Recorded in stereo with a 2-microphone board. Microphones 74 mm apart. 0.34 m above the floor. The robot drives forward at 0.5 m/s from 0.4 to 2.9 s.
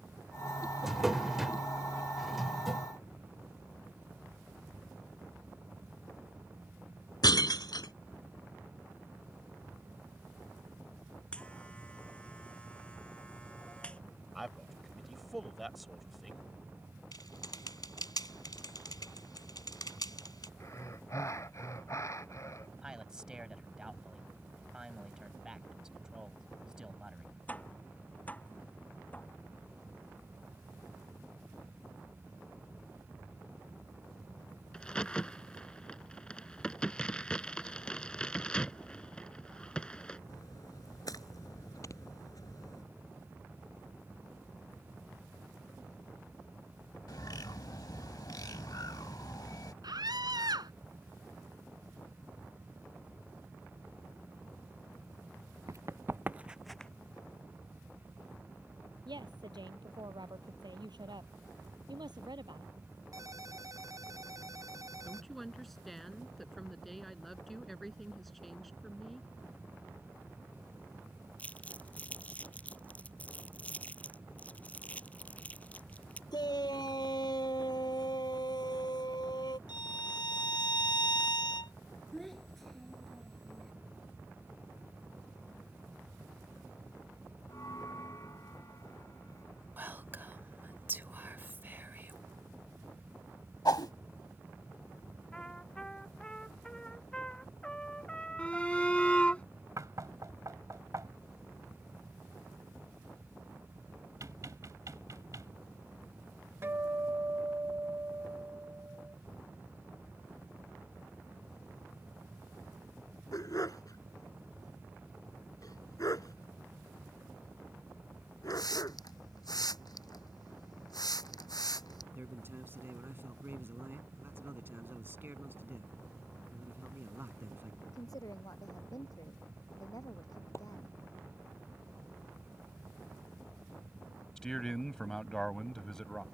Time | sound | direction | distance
0.8 | a drawer | 5° right (ahead or behind) | ?
7.2 | breaking glass | 70° left (ahead or behind) | ?
11.3 | a buzzer | 15° left (ahead or behind) | ?
14.3 | a man speaking | centre (ahead or behind) | ?
17.1 | typing on a keyboard | 65° left (ahead or behind) | ?
20.6 | breathing | 40° left (ahead or behind) | ?
22.8 | a man speaking | 10° right (ahead or behind) | ?
27.5 | tapping | 20° left (ahead or behind) | ?
34.7 | a crack | 15° left (ahead or behind) | ?
40.3 | a splash | 55° left (ahead or behind) | ?
41.8 | snoring | 45° left (ahead or behind) | ?
47.1 | a bird | 60° left (ahead or behind) | ?
49.8 | a scream | 65° right (ahead or behind) | ?
55.7 | running footsteps | 45° right (ahead or behind) | ?
59.0 | a woman speaking | 80° right | ?
63.1 | a ringtone | 50° right (ahead or behind) | ?
65.0 | a woman speaking | centre (ahead or behind) | ?
71.4 | crumpling | 20° left (ahead or behind) | ?
76.3 | a shout | 70° left (ahead or behind) | ?
79.7 | a violin | 80° left | ?
82.1 | a child speaking | centre (ahead or behind) | ?
87.5 | a bell | 50° left (ahead or behind) | ?
89.8 | whispering | 30° right (ahead or behind) | ?
93.7 | a whoosh | 65° left (ahead or behind) | ?
95.3 | a trumpet | 15° left (ahead or behind) | ?
98.4 | a shout | 15° left (ahead or behind) | ?
99.8 | knocking | 50° right (ahead or behind) | ?
106.6 | a guitar | 35° right (ahead or behind) | ?
113.3 | a dog barking | 55° left (ahead or behind) | ?
118.5 | a hiss | 60° left (ahead or behind) | ?
122.1 | a man speaking | 30° right (ahead or behind) | ?
127.8 | a woman speaking | 55° left (ahead or behind) | ?
130.5 | a splash | 40° left (ahead or behind) | ?
134.4 | a man speaking | 10° left (ahead or behind) | ?